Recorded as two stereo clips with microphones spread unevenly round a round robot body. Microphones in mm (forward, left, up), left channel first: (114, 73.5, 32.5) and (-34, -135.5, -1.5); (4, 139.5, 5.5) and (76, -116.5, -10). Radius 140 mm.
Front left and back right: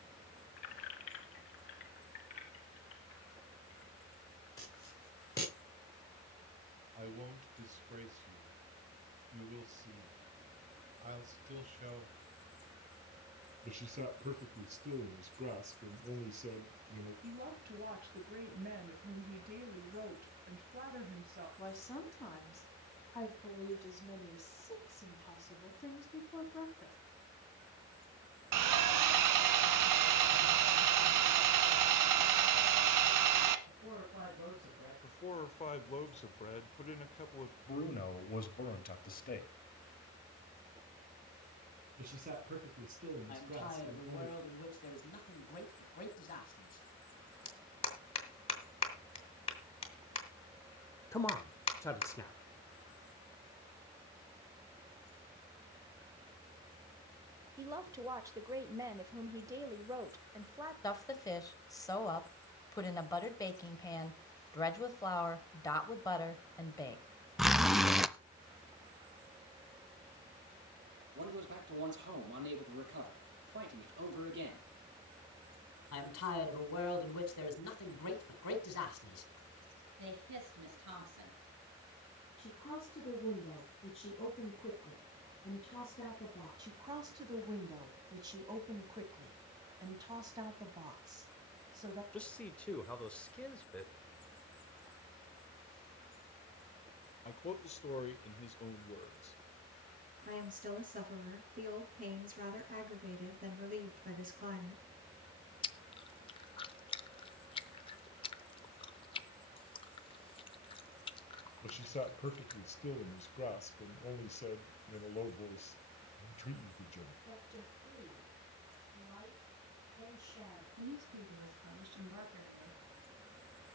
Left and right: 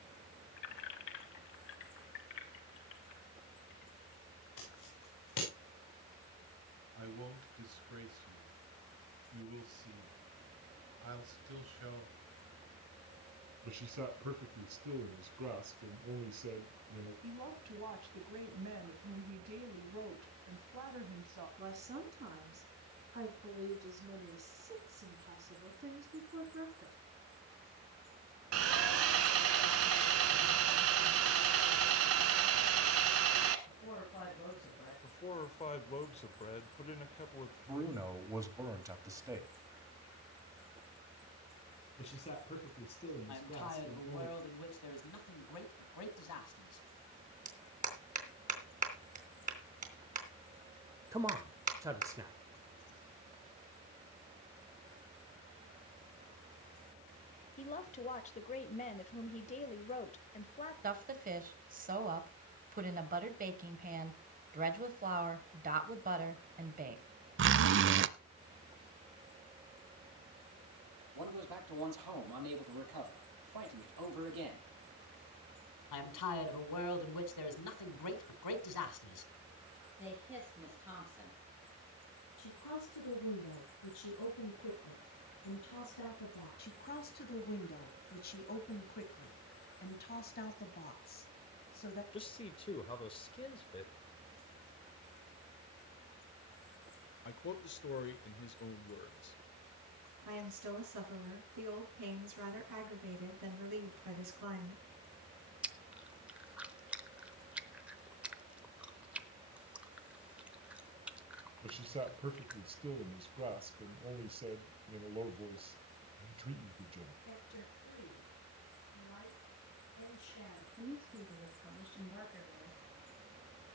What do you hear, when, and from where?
0.6 s keys jangling: 90° left, 1.5 m; by 4.8 s 145° left, 3 m
4.6 s scissors: 135° left, 8 m
7.0 s a man speaking: 75° right, 2 m
13.6 s a man speaking: 65° right, 3 m
17.2 s a woman speaking: 80° right, 2 m
21.6 s a woman speaking: 30° right, 3.5 m
28.5 s sawing: 120° right, 0.9 m
33.7 s a man speaking: 175° left, 8 m
35.0 s a man speaking: 90° left, 0.9 m
37.7 s a man speaking: straight ahead, 2.5 m
42.0 s a man speaking: 175° left, 3 m
43.3 s a man speaking: 120° left, 2.5 m
47.5 s a clap: 15° right, 3 m
51.1 s a man speaking: 25° right, 1.0 m
57.6 s a woman speaking: 165° left, 1.1 m
60.8 s a woman speaking: 25° right, 2.0 m
67.4 s a zipper: 40° right, 0.6 m
71.2 s a man speaking: 80° right, 7.5 m
75.9 s a man speaking: 100° left, 2.5 m
80.0 s a woman speaking: 155° right, 5 m
82.4 s a woman speaking: 125° left, 8 m
86.6 s a woman speaking: 165° left, 1.8 m
92.1 s a man speaking: 155° left, 0.9 m
97.2 s a man speaking: 115° left, 0.9 m
100.2 s a woman speaking: 70° right, 5.5 m
105.6 s chewing: 5° right, 0.8 m
111.6 s a man speaking: 10° right, 1.6 m
117.2 s a woman speaking: 160° left, 9.5 m
120.8 s a woman speaking: 160° right, 5 m